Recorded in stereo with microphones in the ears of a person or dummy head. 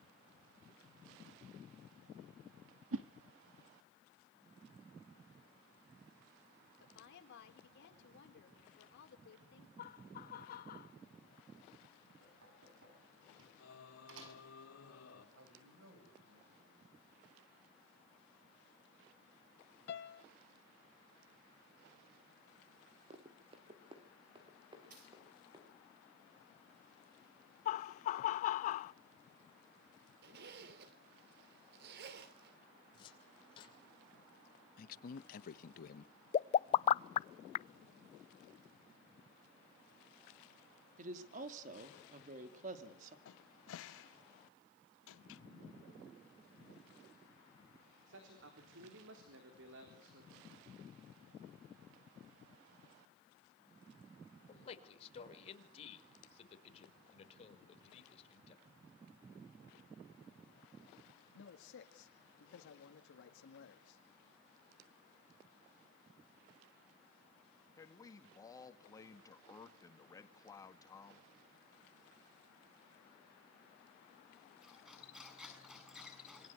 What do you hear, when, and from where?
2.9 s a whoosh: 75° right (ahead or behind), 1.5 m
6.8 s a woman speaking: 70° left (ahead or behind), 4.5 m
9.8 s laughter: 45° left (ahead or behind), 1.9 m
12.2 s knocking: 75° right (ahead or behind), 7 m
13.6 s singing: 90° left, 3.5 m
15.3 s a man speaking: 85° right, 7 m
19.9 s a piano: 50° left (ahead or behind), 0.7 m
23.1 s running footsteps: 35° right (ahead or behind), 3 m; by 25.7 s 20° right (ahead or behind), 6 m
24.9 s a dropped coin: 55° right (ahead or behind), 4 m
27.6 s laughter: 40° left (ahead or behind), 0.7 m
30.2 s a zipper: 55° right (ahead or behind), 2.5 m
32.9 s a cupboard door: 35° left (ahead or behind), 6.5 m
34.8 s a man speaking: 55° left (ahead or behind), 1.1 m
36.3 s a pop: 45° left (ahead or behind), 0.5 m
41.0 s a woman speaking: 35° right (ahead or behind), 3 m
43.2 s a cupboard door: 80° left, 0.7 m
48.1 s a man speaking: 70° right (ahead or behind), 4 m
54.5 s a man speaking: 40° left (ahead or behind), 4.5 m
61.4 s a man speaking: 65° left (ahead or behind), 1.8 m
67.8 s a man speaking: 15° left (ahead or behind), 2 m
74.6 s cutlery clinking: 10° right (ahead or behind), 5.5 m